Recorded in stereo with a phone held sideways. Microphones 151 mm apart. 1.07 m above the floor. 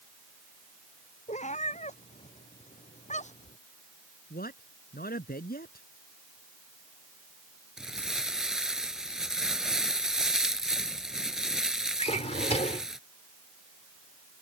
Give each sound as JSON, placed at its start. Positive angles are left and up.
{"t": 1.3, "sound": "a cat meowing", "side_deg": 50}
{"t": 4.3, "sound": "a man speaking", "side_deg": 80}
{"t": 7.8, "sound": "crumpling", "side_deg": -5}
{"t": 12.0, "sound": "a drawer", "side_deg": 45}